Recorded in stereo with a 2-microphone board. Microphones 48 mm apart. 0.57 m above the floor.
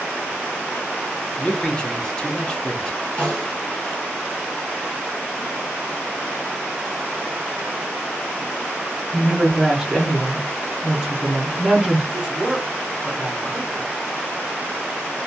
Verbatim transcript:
Your creature has too much fruit. You never thrashed anyone once you could not imagine his work, but not my fault.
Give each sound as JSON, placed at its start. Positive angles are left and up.
{"t": 1.4, "sound": "a man speaking", "side_deg": 20, "distance_m": 0.6}
{"t": 3.2, "sound": "a snare drum", "side_deg": 15, "distance_m": 1.8}
{"t": 9.1, "sound": "a woman speaking", "side_deg": -10, "distance_m": 0.7}
{"t": 12.1, "sound": "a man speaking", "side_deg": -10, "distance_m": 0.7}